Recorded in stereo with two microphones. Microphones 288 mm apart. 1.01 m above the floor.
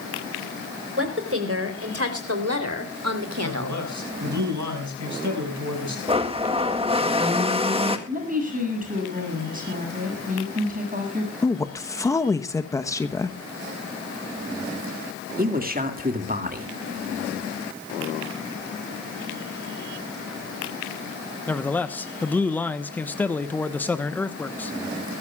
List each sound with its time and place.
1.0 s a woman speaking: 50° right (ahead or behind), 4 m; by 3.8 s 70° right (ahead or behind), 2.5 m
3.4 s a man speaking: 75° right (ahead or behind), 6.5 m
6.1 s a blender: 20° right (ahead or behind), 1.7 m
8.1 s a woman speaking: 30° right (ahead or behind), 8.5 m
11.4 s a woman speaking: 10° left (ahead or behind), 1.0 m
15.4 s a man speaking: 30° right (ahead or behind), 2.5 m
21.5 s a man speaking: 5° left (ahead or behind), 0.9 m